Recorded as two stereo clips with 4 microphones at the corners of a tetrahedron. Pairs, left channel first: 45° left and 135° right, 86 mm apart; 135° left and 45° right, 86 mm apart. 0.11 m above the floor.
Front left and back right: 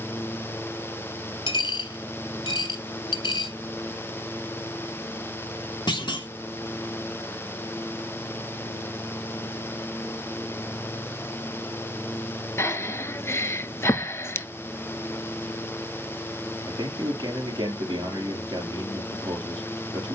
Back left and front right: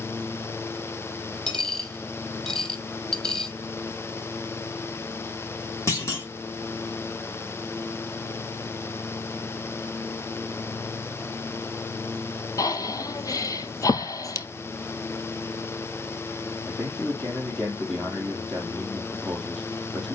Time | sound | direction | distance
1.5 | a dropped coin | 50° left | 0.9 m
5.9 | a clunk | 80° left | 2.5 m
12.6 | breathing | 100° left | 0.5 m
16.7 | a man speaking | 135° right | 3 m